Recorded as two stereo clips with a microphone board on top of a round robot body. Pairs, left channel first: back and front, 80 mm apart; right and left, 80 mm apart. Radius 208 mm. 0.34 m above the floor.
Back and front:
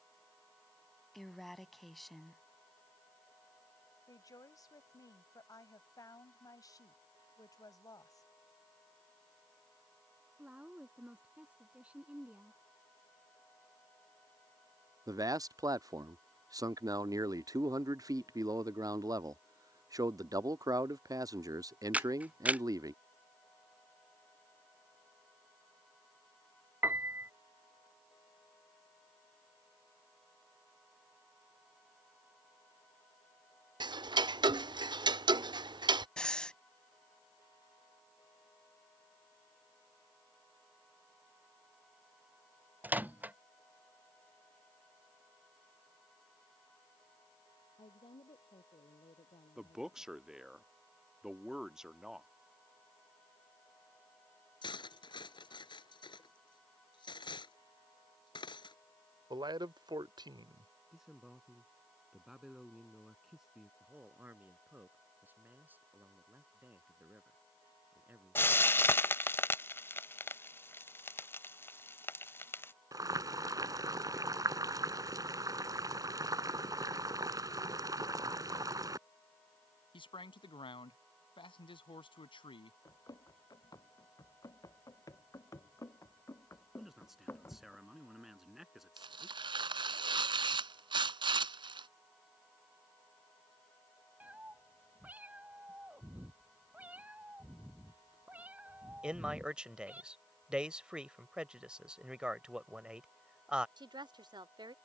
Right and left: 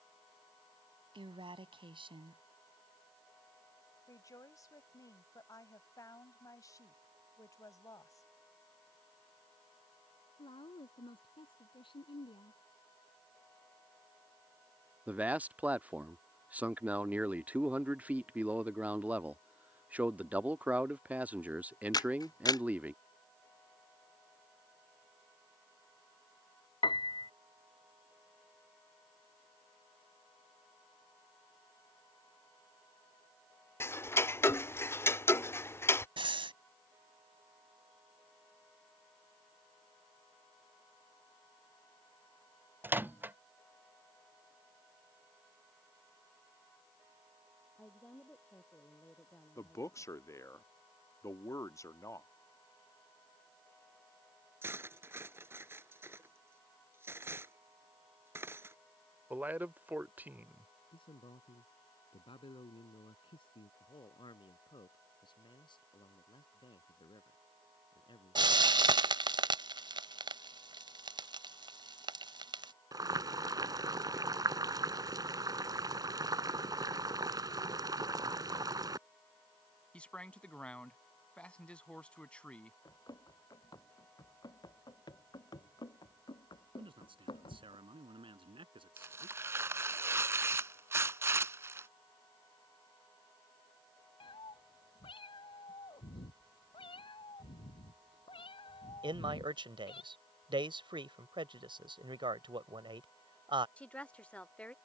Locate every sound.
1.1 s a woman speaking: 90° left
4.1 s a woman speaking: 135° right
10.4 s a woman speaking: 75° right
15.1 s a man speaking: 25° left
21.9 s a camera shutter: 70° right
26.8 s a piano: 65° right
33.8 s ticking: 30° right
36.2 s breathing: 100° left
42.8 s a microwave: 50° left
47.8 s a woman speaking: 160° right
49.6 s a man speaking: 80° right
54.6 s cutlery clinking: 155° left
59.3 s a man speaking: 25° left
60.9 s a man speaking: 85° right
63.8 s a man speaking: 65° right
68.3 s frying: 115° left
72.9 s boiling: 50° left
79.9 s a man speaking: 165° right
82.8 s running footsteps: 135° right; by 87.8 s 110° right
86.8 s a man speaking: 85° left
89.0 s tearing paper: 30° left
94.2 s a cat meowing: 70° right
99.0 s a man speaking: 80° left
103.8 s a woman speaking: 15° right